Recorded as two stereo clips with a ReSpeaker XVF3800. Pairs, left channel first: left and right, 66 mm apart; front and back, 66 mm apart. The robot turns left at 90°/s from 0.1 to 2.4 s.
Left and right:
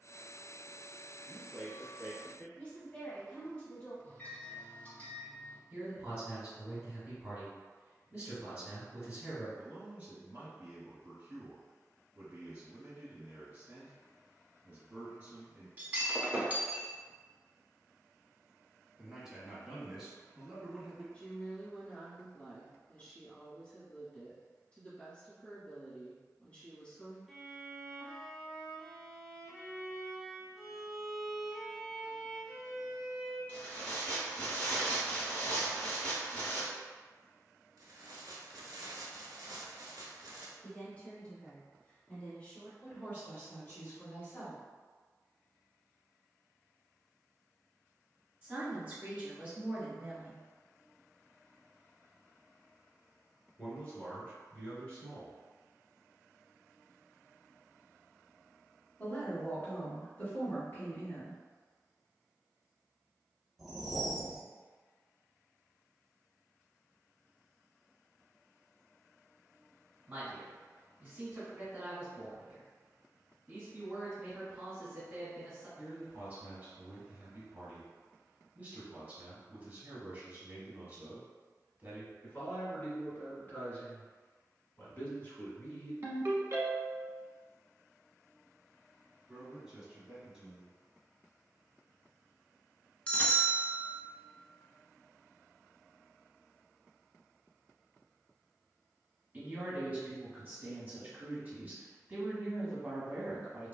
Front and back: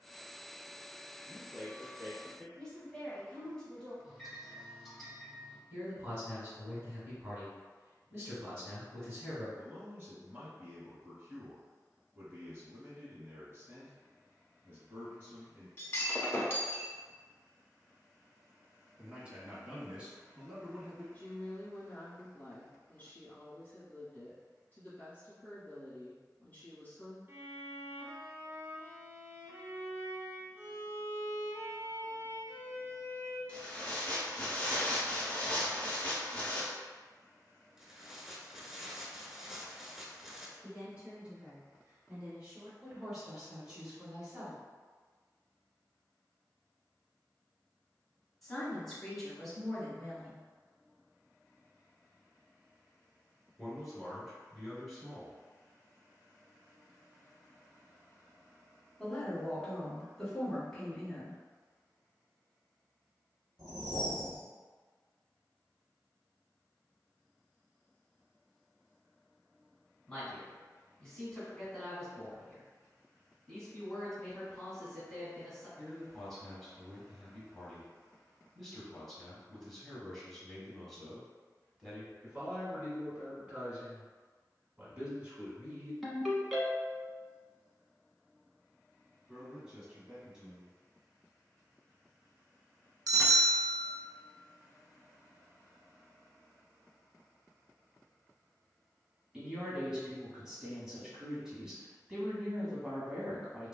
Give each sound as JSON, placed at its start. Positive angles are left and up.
{"t": 1.2, "sound": "a man speaking", "azimuth_deg": 180, "distance_m": 1.1}
{"t": 2.6, "sound": "a woman speaking", "azimuth_deg": 65, "distance_m": 1.2}
{"t": 4.0, "sound": "a microwave", "azimuth_deg": 85, "distance_m": 1.0}
{"t": 5.7, "sound": "a man speaking", "azimuth_deg": -140, "distance_m": 1.8}
{"t": 9.6, "sound": "a man speaking", "azimuth_deg": -130, "distance_m": 1.3}
{"t": 15.8, "sound": "breaking glass", "azimuth_deg": -35, "distance_m": 0.7}
{"t": 19.0, "sound": "a man speaking", "azimuth_deg": -160, "distance_m": 1.0}
{"t": 21.1, "sound": "a woman speaking", "azimuth_deg": 35, "distance_m": 1.5}
{"t": 27.3, "sound": "a violin", "azimuth_deg": 180, "distance_m": 0.6}
{"t": 33.5, "sound": "tearing paper", "azimuth_deg": 50, "distance_m": 1.3}
{"t": 37.8, "sound": "tearing paper", "azimuth_deg": -100, "distance_m": 0.6}
{"t": 40.6, "sound": "a woman speaking", "azimuth_deg": 140, "distance_m": 1.6}
{"t": 42.8, "sound": "a woman speaking", "azimuth_deg": 105, "distance_m": 1.4}
{"t": 48.4, "sound": "a woman speaking", "azimuth_deg": -80, "distance_m": 1.0}
{"t": 53.6, "sound": "a man speaking", "azimuth_deg": 95, "distance_m": 1.7}
{"t": 59.0, "sound": "a woman speaking", "azimuth_deg": 80, "distance_m": 1.4}
{"t": 63.6, "sound": "a whoosh", "azimuth_deg": -175, "distance_m": 1.1}
{"t": 70.1, "sound": "a man speaking", "azimuth_deg": -70, "distance_m": 1.6}
{"t": 75.8, "sound": "a man speaking", "azimuth_deg": -80, "distance_m": 1.2}
{"t": 82.2, "sound": "a man speaking", "azimuth_deg": 120, "distance_m": 1.4}
{"t": 86.0, "sound": "a ringtone", "azimuth_deg": -90, "distance_m": 1.1}
{"t": 89.3, "sound": "a man speaking", "azimuth_deg": -135, "distance_m": 1.1}
{"t": 93.1, "sound": "a bell", "azimuth_deg": 160, "distance_m": 0.5}
{"t": 99.3, "sound": "a man speaking", "azimuth_deg": -105, "distance_m": 1.4}